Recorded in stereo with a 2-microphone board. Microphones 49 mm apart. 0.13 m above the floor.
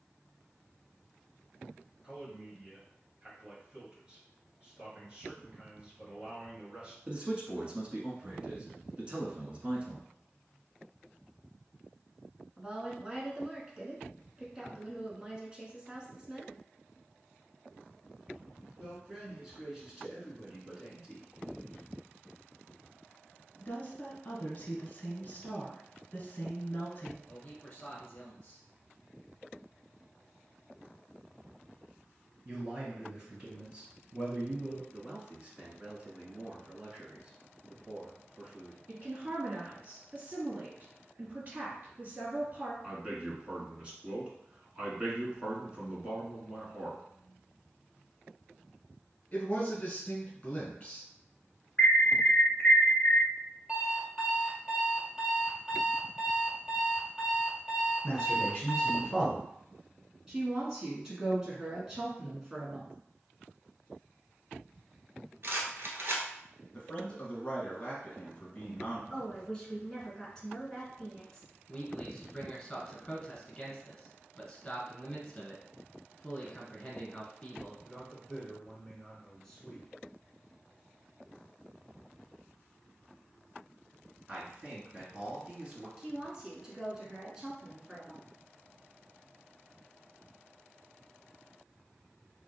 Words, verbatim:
Colored media act like filters, stopping certain kinds but allowing the rest. But the switchboards must be operated. The telephone was vital. The ball went wide at the mark, did it? Picked out the window of Miser Chase's house this minute? Well, Granny is gracious to everybody but Auntie. Does that other see the same star? The same melting? Oh, he foresaw his illness. You lie under their forgiveness. Whether you will... The wealthy spend relatively more for luxuries. The poor for food. It can harmonize, assimilate, and protect the several parts... I beg your pardon, Miss Gwilt. I beg your pardon from the bottom of my heart. It was a distinct glimpse. Masturbation soon followed. She wants you to go to her at Cheltenham for a month. The friends of the writer laughed at him for being mounted. Oh, I wish we'd never got to know that Phoenix. We police should bring our stock to protest against this, but stop in the midst of it, fully comprehending how feeble... Without the bitter, one may not know the sweet. I think that all he is... She wants you to go to her at Cheltenham for a month.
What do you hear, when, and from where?
2.0 s a man speaking: 20° right (ahead or behind), 1.8 m
7.1 s a man speaking: 25° right (ahead or behind), 1.1 m
12.6 s a woman speaking: 15° right (ahead or behind), 1.2 m
18.8 s a man speaking: 15° right (ahead or behind), 1.7 m
23.6 s a woman speaking: 35° left (ahead or behind), 1.3 m
27.3 s a man speaking: 20° left (ahead or behind), 1.2 m
32.5 s a man speaking: 25° right (ahead or behind), 1.8 m
34.9 s a man speaking: 20° right (ahead or behind), 1.3 m
38.9 s a woman speaking: 35° right (ahead or behind), 2 m
42.8 s a man speaking: 25° right (ahead or behind), 1.3 m
49.3 s a man speaking: 25° left (ahead or behind), 1.2 m
51.8 s an alarm: 25° left (ahead or behind), 1.4 m
53.7 s an alarm clock: 10° right (ahead or behind), 1.9 m
58.0 s a man speaking: 20° left (ahead or behind), 1.0 m
60.3 s a woman speaking: 10° right (ahead or behind), 1.2 m
65.4 s a rattle: 55° right (ahead or behind), 1.1 m
66.7 s a man speaking: 25° left (ahead or behind), 1.8 m
69.1 s a woman speaking: 15° left (ahead or behind), 1.5 m
71.7 s a man speaking: 15° left (ahead or behind), 1.5 m
77.8 s a man speaking: 10° left (ahead or behind), 1.1 m
84.3 s a man speaking: 20° right (ahead or behind), 2 m
86.0 s a woman speaking: 15° right (ahead or behind), 1.4 m